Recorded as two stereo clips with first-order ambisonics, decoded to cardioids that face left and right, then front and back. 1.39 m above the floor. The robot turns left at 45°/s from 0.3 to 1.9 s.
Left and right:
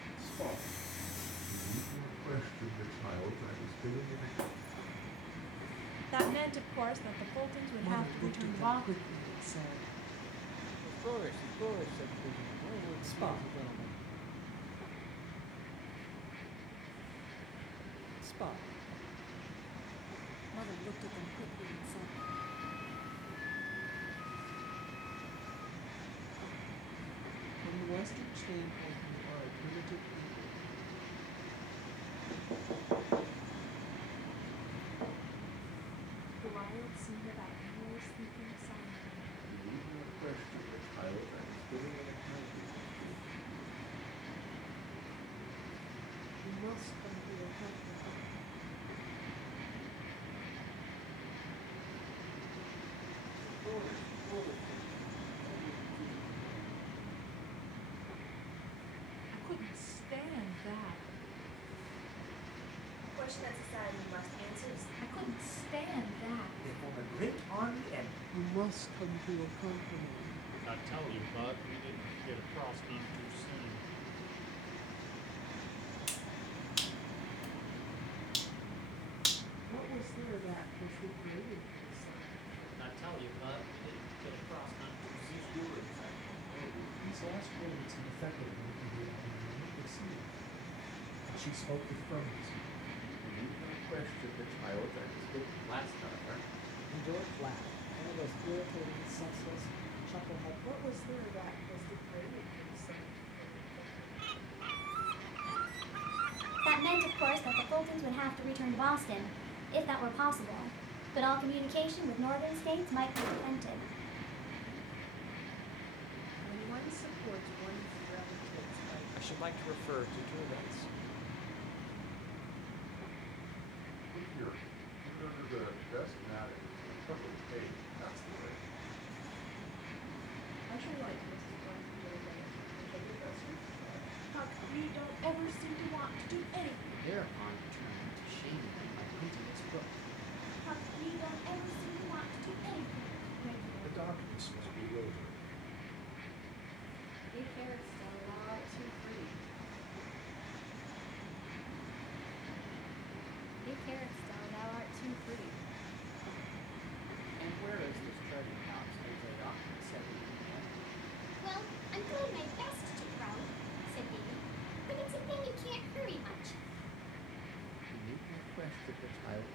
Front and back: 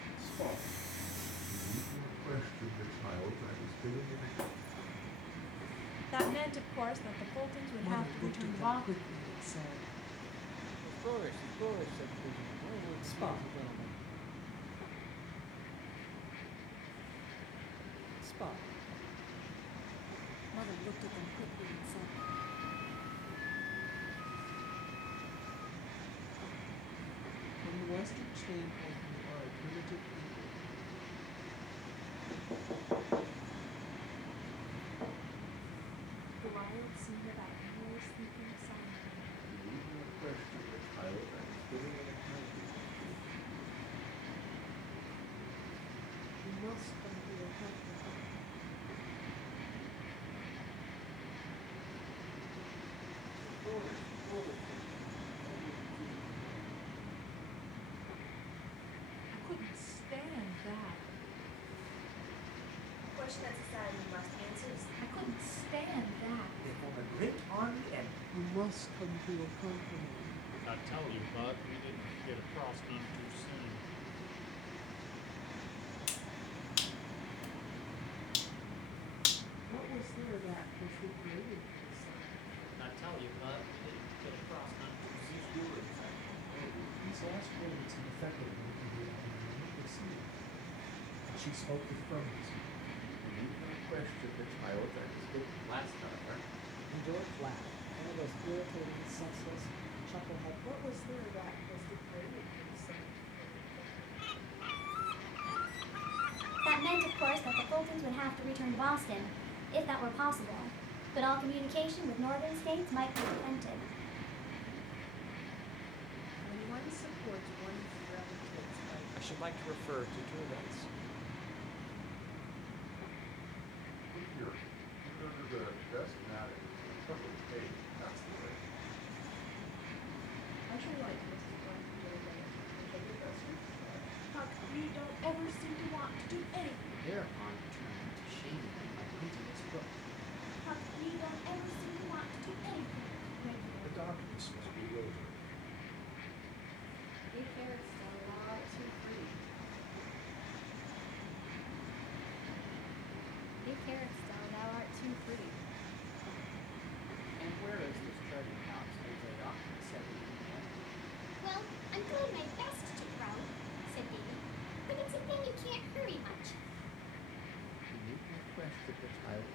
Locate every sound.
0.2 s a man speaking: 15° left, 2.5 m; by 0.8 s 5° right, 2.5 m
1.5 s a man speaking: 125° right, 5.5 m; by 4.3 s 140° right, 5.5 m
4.4 s breaking glass: 90° right, 3.5 m
6.1 s a woman speaking: 70° right, 1.0 m
7.8 s a woman speaking: 70° right, 1.1 m
10.8 s a man speaking: 150° right, 0.8 m
13.0 s a man speaking: 65° right, 1.1 m
18.2 s a man speaking: 120° right, 0.6 m
20.5 s a woman speaking: 20° left, 0.7 m
22.2 s a flute: 35° left, 1.5 m
27.6 s a woman speaking: 65° right, 0.9 m
32.3 s knocking: 100° right, 1.4 m
36.4 s a woman speaking: 155° left, 1.5 m
39.5 s a man speaking: 115° right, 2.5 m
46.4 s a woman speaking: 105° right, 1.9 m
53.4 s a man speaking: 115° right, 2.5 m
59.3 s a woman speaking: 115° right, 1.3 m
63.1 s a woman speaking: 65° right, 4 m
65.0 s a woman speaking: 170° left, 1.8 m
66.6 s a man speaking: 175° right, 1.4 m
68.3 s a woman speaking: 120° right, 0.7 m
70.7 s a man speaking: 25° right, 1.2 m
76.1 s a finger snap: 15° right, 1.5 m
79.7 s a woman speaking: 50° right, 1.7 m
82.8 s a man speaking: 25° right, 1.9 m
85.3 s a man speaking: 175° left, 3 m
87.0 s a man speaking: 150° right, 3 m
93.2 s a man speaking: 175° left, 1.7 m
95.5 s a man speaking: 145° right, 4.5 m
96.9 s a man speaking: 140° left, 0.7 m
100.6 s a woman speaking: 85° right, 2 m
104.2 s a bird: 50° right, 0.6 m
106.7 s a woman speaking: 125° right, 1.5 m
113.2 s a gunshot: 160° right, 0.8 m
116.4 s a woman speaking: 60° right, 1.5 m
119.2 s a man speaking: 95° left, 0.6 m
124.1 s a man speaking: 135° right, 3.5 m
130.7 s a woman speaking: 25° right, 1.7 m
134.3 s a woman speaking: 65° right, 3 m
136.9 s a man speaking: 95° right, 0.9 m
140.6 s a woman speaking: 30° right, 1.7 m
143.8 s a man speaking: 120° right, 4 m
147.3 s a woman speaking: 140° right, 4 m
153.7 s a woman speaking: 5° left, 0.8 m
157.4 s a man speaking: 65° right, 2 m
161.4 s a woman speaking: 5° left, 1.4 m
167.9 s a man speaking: 50° right, 0.9 m